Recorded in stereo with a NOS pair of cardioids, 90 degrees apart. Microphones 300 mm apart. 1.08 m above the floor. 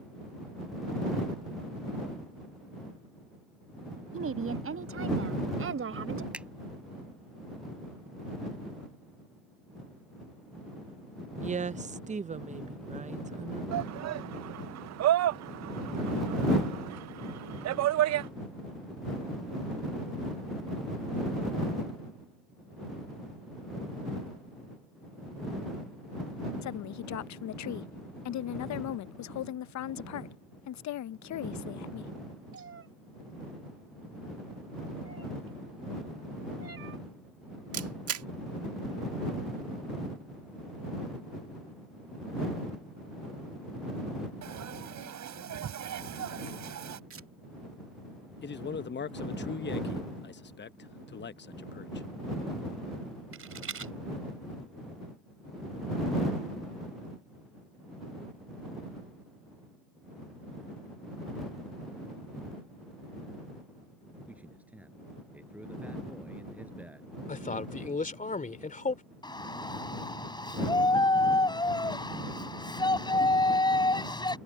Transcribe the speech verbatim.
He may be in any time now, and I haven't... Yes, Steven may be right. Oh! Em bỏ đi qua đi kìa. Suddenly he dropped from the tree, and in another moment was holding the fronds apart and staring curiously at me. It is one of the marks of a true Yankee, I suspect, to like such a perch. Reaching his tent, he threw the fat boy into his bed. I thought of the English army and hoped...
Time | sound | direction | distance
4.1 | a woman speaking | 45° right | ?
6.3 | a finger snap | 5° right | ?
11.4 | a woman speaking | 25° right | ?
13.7 | a shout | 55° right | ?
26.6 | a woman speaking | 60° left | ?
32.5 | a cat meowing | 45° right | ?
37.7 | a camera shutter | 50° right | ?
44.4 | frying | 65° right | ?
47.1 | tearing paper | 45° right | ?
48.4 | a man speaking | 35° left | ?
53.3 | a rattle | 45° right | ?
64.3 | a man speaking | 5° right | ?
67.3 | a man speaking | 25° left | ?
69.2 | a shout | 15° left | ?